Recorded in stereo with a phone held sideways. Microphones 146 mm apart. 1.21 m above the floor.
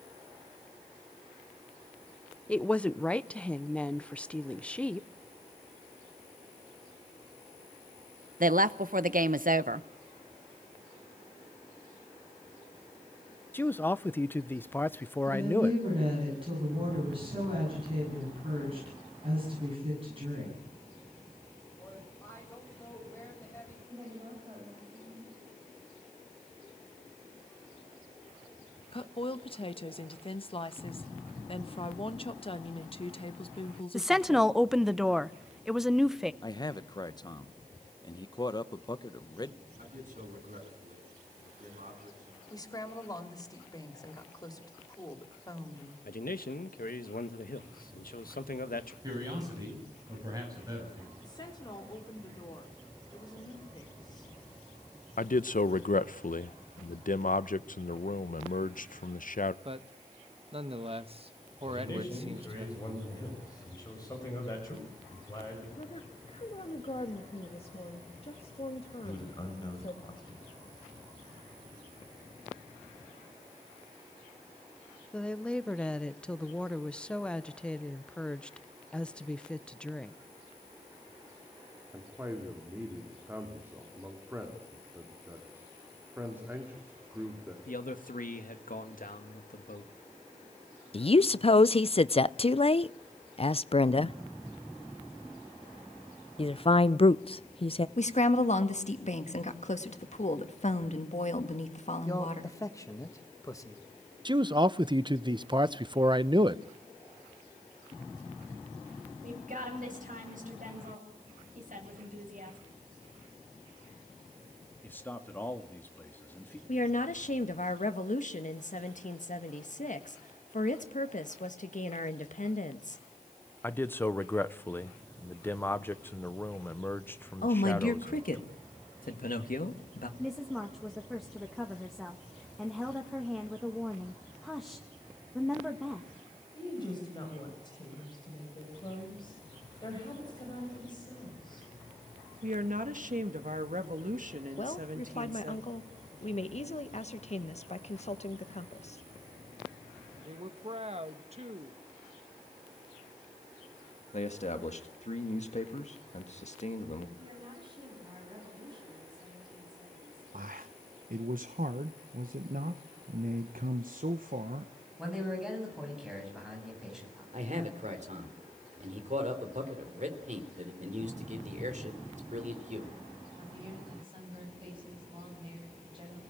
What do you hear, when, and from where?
2.5 s a woman speaking: 10° left (ahead or behind), 0.7 m
8.4 s a woman speaking: 70° right (ahead or behind), 0.9 m
13.5 s a man speaking: 15° left (ahead or behind), 0.5 m
15.3 s a woman speaking: 40° right (ahead or behind), 8.5 m
21.8 s a woman speaking: 15° left (ahead or behind), 8 m
23.9 s a woman speaking: 25° right (ahead or behind), 8 m
28.9 s a woman speaking: 40° left (ahead or behind), 1.0 m
33.9 s a woman speaking: 5° right (ahead or behind), 0.8 m
36.4 s a man speaking: 30° left (ahead or behind), 0.8 m
39.8 s a man speaking: 60° right (ahead or behind), 9.5 m
42.5 s a woman speaking: 25° left (ahead or behind), 3 m
46.0 s a man speaking: 80° left, 1.3 m
49.0 s a man speaking: 25° right (ahead or behind), 6.5 m
51.2 s a woman speaking: 30° left (ahead or behind), 4.5 m
55.2 s a man speaking: 65° left (ahead or behind), 0.7 m
59.6 s a man speaking: 40° right (ahead or behind), 1.2 m
61.7 s a man speaking: 25° left (ahead or behind), 6 m
65.8 s a woman speaking: 40° left (ahead or behind), 2.5 m
69.0 s a man speaking: 30° left (ahead or behind), 5 m
75.1 s a woman speaking: 5° left (ahead or behind), 0.8 m
81.9 s a man speaking: 15° right (ahead or behind), 3 m
87.7 s a man speaking: 70° left (ahead or behind), 1.6 m
90.9 s a woman speaking: 40° left (ahead or behind), 0.5 m
96.4 s a woman speaking: 40° left (ahead or behind), 0.6 m
98.0 s a woman speaking: 50° left (ahead or behind), 1.7 m
102.0 s a man speaking: 20° left (ahead or behind), 1.9 m
104.2 s a man speaking: 30° right (ahead or behind), 0.7 m
109.2 s a woman speaking: 65° right (ahead or behind), 8 m
114.8 s a man speaking: 15° left (ahead or behind), 2 m
116.7 s a woman speaking: 60° left (ahead or behind), 1.6 m
123.6 s a man speaking: 15° left (ahead or behind), 0.8 m
127.4 s a man speaking: 75° left (ahead or behind), 1.9 m
130.2 s a woman speaking: centre (ahead or behind), 1.5 m
136.5 s a woman speaking: 30° left (ahead or behind), 7 m
142.4 s a woman speaking: 65° right (ahead or behind), 1.7 m
144.6 s a woman speaking: 50° left (ahead or behind), 1.4 m
150.2 s a woman speaking: 45° right (ahead or behind), 1.5 m
154.1 s a man speaking: 50° left (ahead or behind), 1.7 m
157.2 s a woman speaking: 30° right (ahead or behind), 9 m
160.3 s a man speaking: 70° right (ahead or behind), 1.0 m
165.0 s a man speaking: 5° right (ahead or behind), 7 m
167.3 s a man speaking: 55° right (ahead or behind), 3.5 m
173.4 s a woman speaking: 35° right (ahead or behind), 9.5 m